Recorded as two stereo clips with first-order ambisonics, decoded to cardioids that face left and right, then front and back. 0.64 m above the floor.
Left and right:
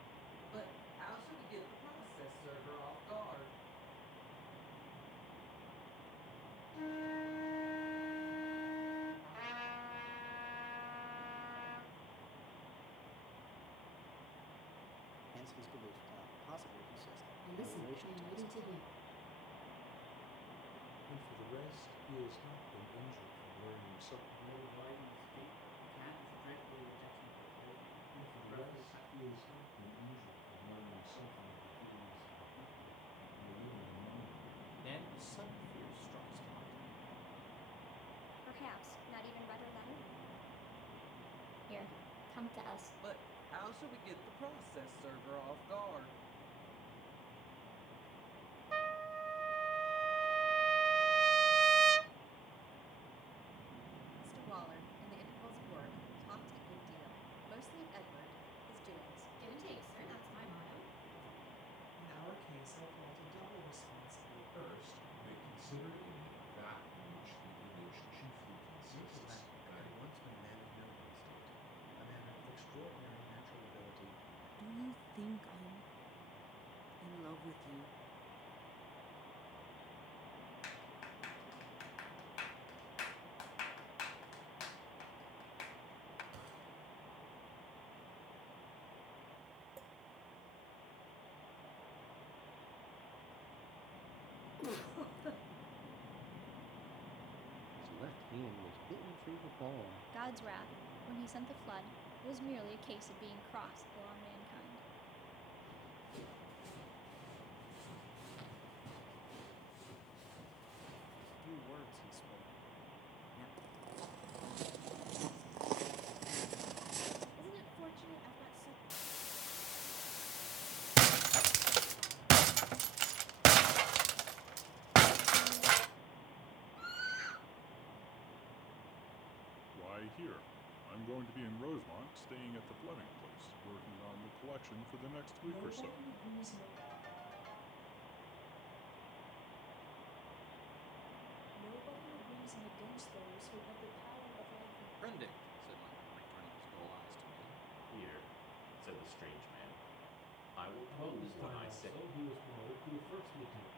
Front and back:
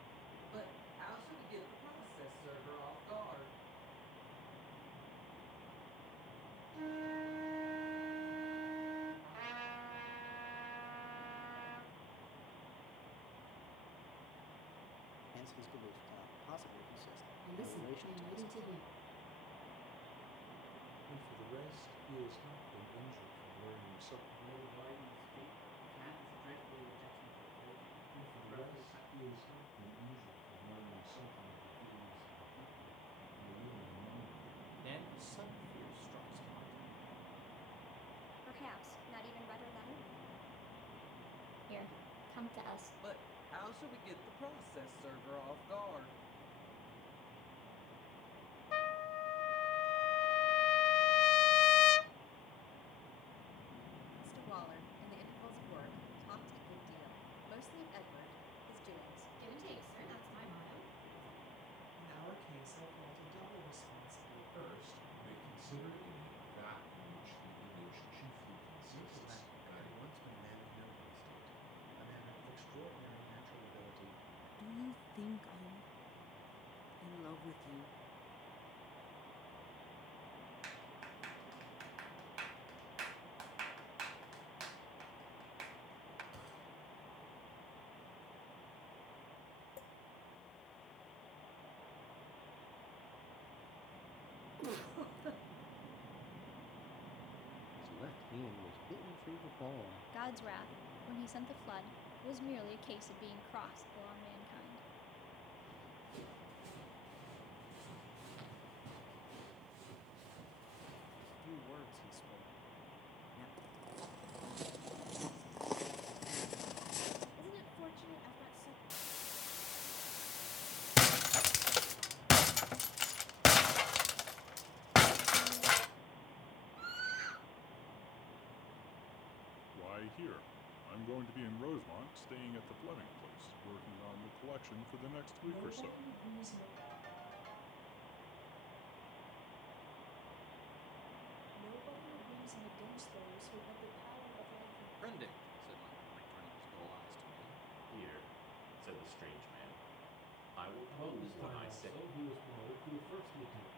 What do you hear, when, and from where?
0.5 s a woman speaking: 165° left, 6 m
6.7 s a flute: 130° left, 3 m
9.2 s a trumpet: 175° left, 5 m
15.3 s a man speaking: straight ahead, 1.2 m
17.4 s a woman speaking: 165° left, 8 m
21.1 s a man speaking: 135° left, 1.7 m
24.3 s a man speaking: 110° left, 6.5 m
28.1 s a man speaking: 130° left, 5.5 m
34.8 s a man speaking: 150° left, 3 m
38.5 s a woman speaking: 100° left, 1.6 m
41.7 s a woman speaking: 175° right, 2.5 m
43.0 s a woman speaking: 95° right, 1.1 m
48.7 s a trumpet: 25° right, 0.6 m
54.2 s a woman speaking: 15° right, 1.8 m
59.4 s a woman speaking: 175° left, 9 m
62.0 s a woman speaking: 170° left, 6.5 m
64.5 s a man speaking: 170° left, 9.5 m
68.9 s a man speaking: 150° left, 3 m
74.6 s a woman speaking: 25° right, 0.5 m
80.6 s a clap: 135° left, 3 m
86.3 s a gunshot: 120° right, 3.5 m
89.8 s a clink: 15° right, 1.5 m
94.6 s a giggle: 155° left, 1.8 m
97.8 s a man speaking: 75° right, 0.8 m
100.1 s a woman speaking: 30° right, 0.9 m
105.5 s running footsteps: 165° left, 9.5 m; by 111.3 s straight behind, 6 m
111.4 s a man speaking: 50° left, 0.6 m
113.6 s footsteps: 125° right, 1.7 m; by 117.3 s 25° right, 0.9 m
117.4 s a woman speaking: 35° right, 1.2 m
118.9 s a hiss: 50° left, 0.9 m
121.0 s breaking glass: 65° right, 0.6 m
126.8 s a scream: 170° left, 8.5 m
129.8 s a man speaking: 5° left, 0.7 m
135.4 s a woman speaking: 175° right, 5.5 m
136.8 s a ringtone: straight behind, 6 m
141.6 s a woman speaking: 160° left, 2.5 m
145.0 s a man speaking: 125° right, 1.3 m
147.9 s a man speaking: 140° left, 3.5 m
150.9 s a man speaking: 160° left, 6 m